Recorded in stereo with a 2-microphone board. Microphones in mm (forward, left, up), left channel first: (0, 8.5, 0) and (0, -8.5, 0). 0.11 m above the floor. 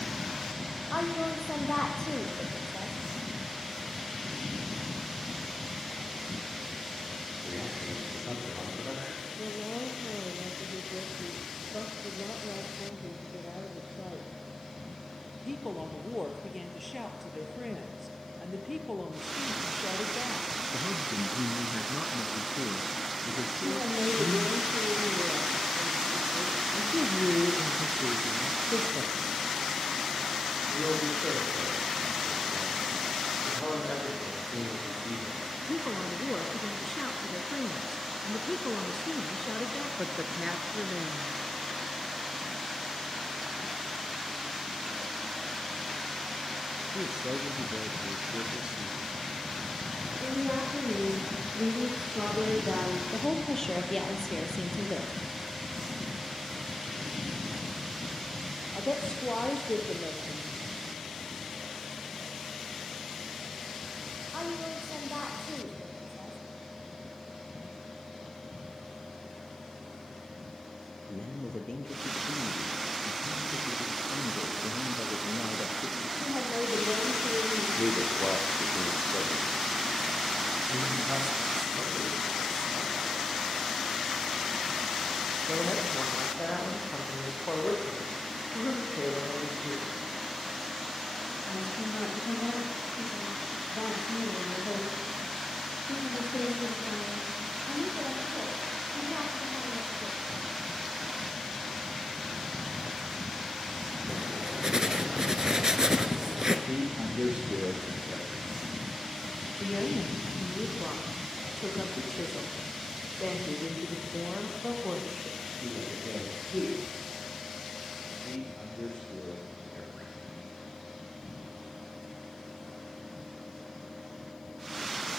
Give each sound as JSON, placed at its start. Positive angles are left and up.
{"t": 0.9, "sound": "a woman speaking", "side_deg": 35, "distance_m": 4.0}
{"t": 7.4, "sound": "a man speaking", "side_deg": -5, "distance_m": 8.0}
{"t": 9.4, "sound": "a woman speaking", "side_deg": 70, "distance_m": 3.0}
{"t": 15.4, "sound": "a woman speaking", "side_deg": -5, "distance_m": 2.5}
{"t": 20.7, "sound": "a man speaking", "side_deg": 0, "distance_m": 1.2}
{"t": 23.6, "sound": "a woman speaking", "side_deg": -65, "distance_m": 4.0}
{"t": 26.8, "sound": "a man speaking", "side_deg": -20, "distance_m": 2.5}
{"t": 30.7, "sound": "a man speaking", "side_deg": 40, "distance_m": 9.5}
{"t": 35.7, "sound": "a woman speaking", "side_deg": 25, "distance_m": 1.4}
{"t": 40.0, "sound": "a woman speaking", "side_deg": -15, "distance_m": 1.5}
{"t": 46.9, "sound": "a man speaking", "side_deg": -40, "distance_m": 1.8}
{"t": 50.2, "sound": "a woman speaking", "side_deg": -50, "distance_m": 5.5}
{"t": 53.1, "sound": "a woman speaking", "side_deg": 25, "distance_m": 3.5}
{"t": 58.8, "sound": "a woman speaking", "side_deg": 70, "distance_m": 3.5}
{"t": 64.3, "sound": "a woman speaking", "side_deg": 25, "distance_m": 4.0}
{"t": 71.1, "sound": "a man speaking", "side_deg": 55, "distance_m": 3.0}
{"t": 76.2, "sound": "a woman speaking", "side_deg": -20, "distance_m": 7.5}
{"t": 77.8, "sound": "a man speaking", "side_deg": 60, "distance_m": 4.0}
{"t": 80.7, "sound": "a woman speaking", "side_deg": -15, "distance_m": 9.0}
{"t": 85.5, "sound": "a man speaking", "side_deg": 70, "distance_m": 7.0}
{"t": 91.5, "sound": "a woman speaking", "side_deg": 50, "distance_m": 8.0}
{"t": 97.7, "sound": "a woman speaking", "side_deg": 10, "distance_m": 7.5}
{"t": 104.1, "sound": "writing", "side_deg": -35, "distance_m": 1.7}
{"t": 106.7, "sound": "a man speaking", "side_deg": -65, "distance_m": 5.0}
{"t": 109.6, "sound": "a woman speaking", "side_deg": 10, "distance_m": 6.0}
{"t": 115.4, "sound": "a man speaking", "side_deg": 30, "distance_m": 9.0}
{"t": 118.2, "sound": "a man speaking", "side_deg": 80, "distance_m": 8.0}